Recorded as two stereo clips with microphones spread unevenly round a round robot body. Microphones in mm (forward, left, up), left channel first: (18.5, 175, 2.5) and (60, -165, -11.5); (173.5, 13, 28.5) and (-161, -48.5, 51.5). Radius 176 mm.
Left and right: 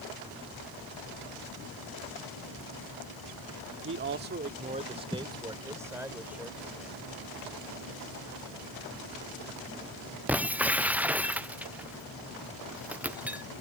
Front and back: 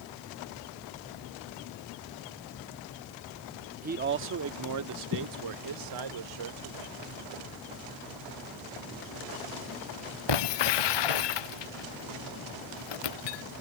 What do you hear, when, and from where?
3.8 s a man speaking: 110° right; by 7.0 s 170° right
10.3 s breaking glass: 5° left